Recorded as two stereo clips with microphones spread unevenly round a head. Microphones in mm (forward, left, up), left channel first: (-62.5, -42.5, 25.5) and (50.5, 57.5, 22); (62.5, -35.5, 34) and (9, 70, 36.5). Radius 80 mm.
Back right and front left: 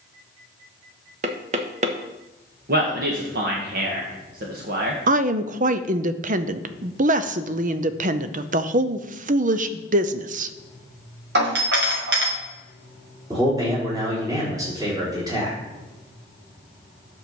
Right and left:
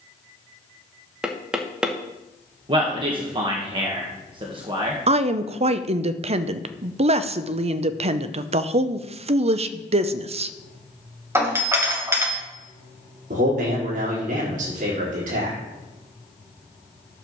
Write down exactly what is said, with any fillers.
"Well, it is a fine hare," said the squire. "I am quite independent, blessedly independent of the whole foolish business." The whole band were now unanimous in favor of the attack.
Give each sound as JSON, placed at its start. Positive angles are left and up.
{"t": 1.2, "sound": "knocking", "azimuth_deg": 40, "distance_m": 0.8}
{"t": 2.7, "sound": "a man speaking", "azimuth_deg": 70, "distance_m": 1.6}
{"t": 5.1, "sound": "a woman speaking", "azimuth_deg": 80, "distance_m": 0.6}
{"t": 11.3, "sound": "a doorbell", "azimuth_deg": 45, "distance_m": 2.0}
{"t": 13.3, "sound": "a man speaking", "azimuth_deg": 110, "distance_m": 4.5}